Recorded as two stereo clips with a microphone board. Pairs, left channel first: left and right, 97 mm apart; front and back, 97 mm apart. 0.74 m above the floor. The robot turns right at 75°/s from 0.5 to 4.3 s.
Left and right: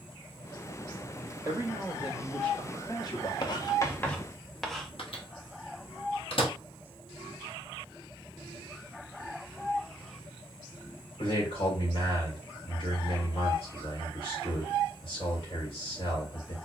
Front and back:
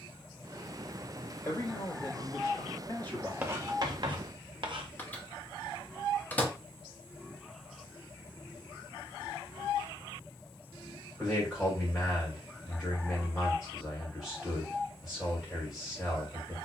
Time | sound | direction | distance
1.4 | a man speaking | 60° right | 1.2 m
3.4 | writing | 110° left | 0.6 m
5.0 | a microwave | 70° left | 0.8 m
11.2 | a man speaking | 95° left | 2.5 m